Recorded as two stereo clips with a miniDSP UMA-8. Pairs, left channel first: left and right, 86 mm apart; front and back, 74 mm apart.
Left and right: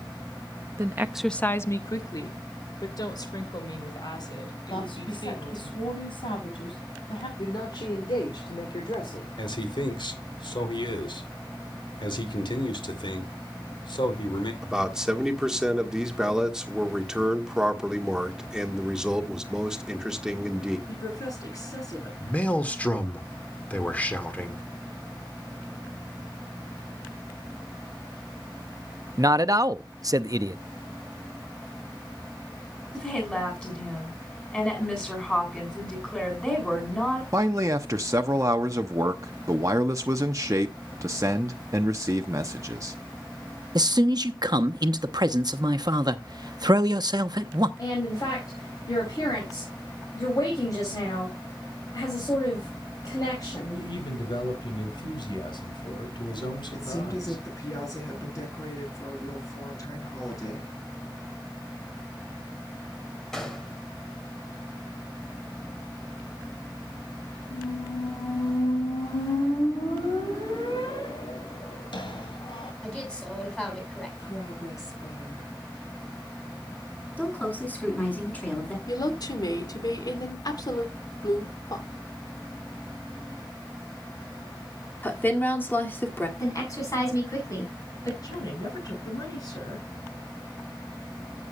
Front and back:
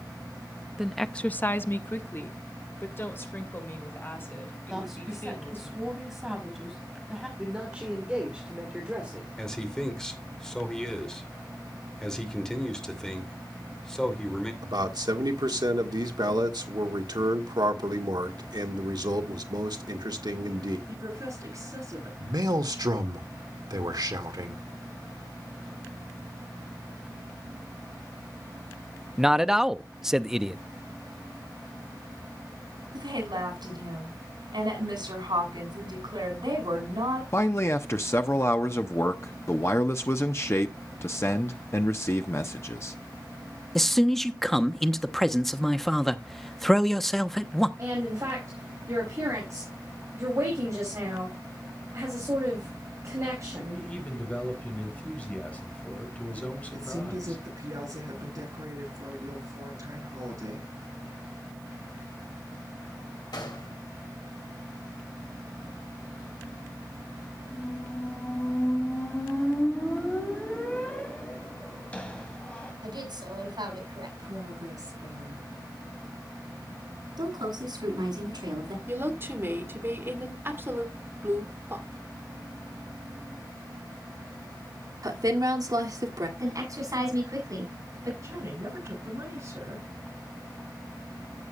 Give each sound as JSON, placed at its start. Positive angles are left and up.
{"t": 0.8, "sound": "a woman speaking", "azimuth_deg": -100, "distance_m": 0.7}
{"t": 4.7, "sound": "a woman speaking", "azimuth_deg": 90, "distance_m": 6.0}
{"t": 7.4, "sound": "a man speaking", "azimuth_deg": 105, "distance_m": 2.5}
{"t": 9.4, "sound": "a man speaking", "azimuth_deg": 80, "distance_m": 2.5}
{"t": 14.6, "sound": "a man speaking", "azimuth_deg": -170, "distance_m": 1.6}
{"t": 20.9, "sound": "a woman speaking", "azimuth_deg": 135, "distance_m": 9.5}
{"t": 22.2, "sound": "a man speaking", "azimuth_deg": 160, "distance_m": 2.0}
{"t": 29.2, "sound": "a man speaking", "azimuth_deg": -100, "distance_m": 0.5}
{"t": 32.9, "sound": "a woman speaking", "azimuth_deg": 170, "distance_m": 7.5}
{"t": 37.3, "sound": "a man speaking", "azimuth_deg": -45, "distance_m": 0.8}
{"t": 43.8, "sound": "a man speaking", "azimuth_deg": -85, "distance_m": 0.9}
{"t": 47.8, "sound": "a woman speaking", "azimuth_deg": 130, "distance_m": 5.0}
{"t": 53.7, "sound": "a man speaking", "azimuth_deg": 70, "distance_m": 4.0}
{"t": 56.7, "sound": "a woman speaking", "azimuth_deg": 140, "distance_m": 8.5}
{"t": 63.3, "sound": "a gunshot", "azimuth_deg": 5, "distance_m": 3.0}
{"t": 67.5, "sound": "a squeak", "azimuth_deg": 70, "distance_m": 2.5}
{"t": 72.8, "sound": "a woman speaking", "azimuth_deg": 170, "distance_m": 6.5}
{"t": 74.2, "sound": "a woman speaking", "azimuth_deg": 140, "distance_m": 7.5}
{"t": 77.2, "sound": "a woman speaking", "azimuth_deg": 160, "distance_m": 7.0}
{"t": 78.9, "sound": "a woman speaking", "azimuth_deg": 125, "distance_m": 2.5}
{"t": 85.0, "sound": "a woman speaking", "azimuth_deg": 155, "distance_m": 2.0}
{"t": 86.4, "sound": "a woman speaking", "azimuth_deg": 140, "distance_m": 7.5}
{"t": 88.2, "sound": "a woman speaking", "azimuth_deg": 135, "distance_m": 9.0}